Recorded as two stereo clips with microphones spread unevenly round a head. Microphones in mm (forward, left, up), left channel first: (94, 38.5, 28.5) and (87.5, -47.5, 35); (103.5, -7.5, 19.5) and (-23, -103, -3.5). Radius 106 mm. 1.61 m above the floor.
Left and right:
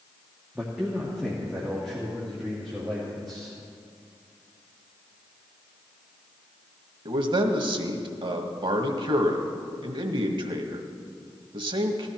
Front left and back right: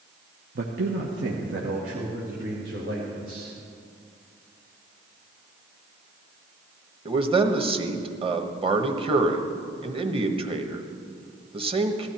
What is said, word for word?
But do not think that all children's dreams are like this. It was then the seat of Barney Curran, an Indian trader. The same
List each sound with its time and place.
0.6 s a man speaking: 170° right, 0.9 m; by 3.5 s 175° left, 3.5 m
7.0 s a man speaking: 85° right, 1.5 m